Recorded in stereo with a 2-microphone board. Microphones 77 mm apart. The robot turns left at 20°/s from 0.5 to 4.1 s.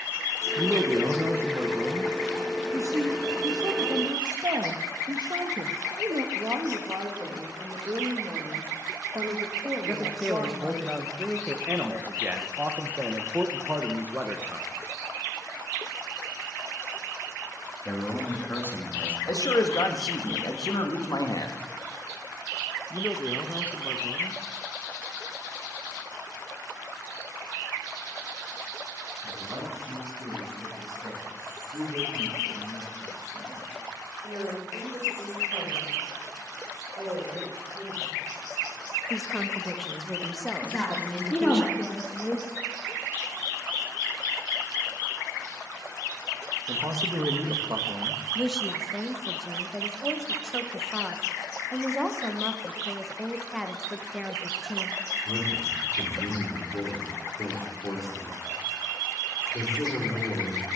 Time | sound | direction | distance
0.6 | a man speaking | 70° right | 0.8 m
2.7 | a woman speaking | 40° right (ahead or behind) | 0.8 m
6.3 | a woman speaking | 45° right (ahead or behind) | 1.6 m
9.9 | a man speaking | 5° right (ahead or behind) | 0.9 m
11.7 | a man speaking | 30° right (ahead or behind) | 0.9 m
17.9 | a man speaking | 30° left (ahead or behind) | 2.0 m
19.3 | a man speaking | 55° left (ahead or behind) | 1.2 m
22.9 | a man speaking | 15° left (ahead or behind) | 0.9 m
29.2 | a man speaking | 50° right (ahead or behind) | 5.5 m
34.2 | a woman speaking | 55° right (ahead or behind) | 4.5 m
39.1 | a woman speaking | centre (ahead or behind) | 0.9 m
40.6 | a woman speaking | 20° left (ahead or behind) | 1.4 m
46.7 | a man speaking | 55° right (ahead or behind) | 1.2 m
48.4 | a woman speaking | 10° right (ahead or behind) | 0.8 m
55.2 | a man speaking | 55° left (ahead or behind) | 3.5 m